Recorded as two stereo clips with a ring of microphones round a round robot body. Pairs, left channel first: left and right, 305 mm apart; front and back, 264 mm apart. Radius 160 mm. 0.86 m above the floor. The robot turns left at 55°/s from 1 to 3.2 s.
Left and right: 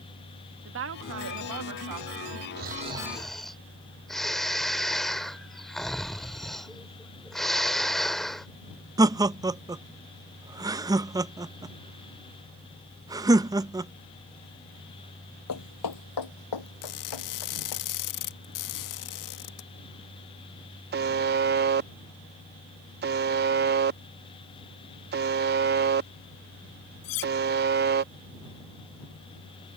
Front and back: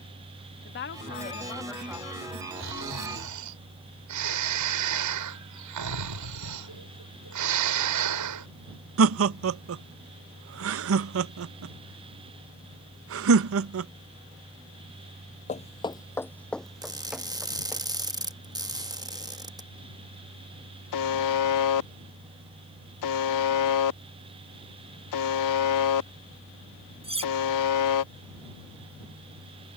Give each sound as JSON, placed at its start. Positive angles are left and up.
{"t": 0.7, "sound": "a woman speaking", "azimuth_deg": -45}
{"t": 2.6, "sound": "snoring", "azimuth_deg": -145}
{"t": 9.0, "sound": "laughter", "azimuth_deg": -165}
{"t": 15.5, "sound": "footsteps", "azimuth_deg": 55}
{"t": 16.8, "sound": "crushing", "azimuth_deg": 105}
{"t": 20.9, "sound": "a buzzer", "azimuth_deg": -30}
{"t": 27.0, "sound": "cutlery clinking", "azimuth_deg": 110}